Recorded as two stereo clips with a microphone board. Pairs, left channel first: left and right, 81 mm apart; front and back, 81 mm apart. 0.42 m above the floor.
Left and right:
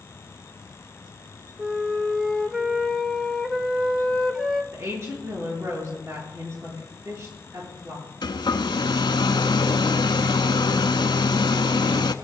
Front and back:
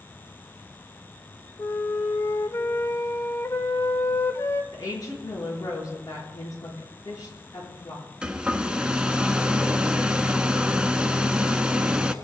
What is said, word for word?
The ancient miller rose at that and fished at the flock.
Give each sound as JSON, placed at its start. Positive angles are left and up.
{"t": 1.6, "sound": "a flute", "azimuth_deg": -10, "distance_m": 0.9}
{"t": 4.7, "sound": "a woman speaking", "azimuth_deg": -40, "distance_m": 6.5}
{"t": 8.2, "sound": "a hair dryer", "azimuth_deg": 105, "distance_m": 0.8}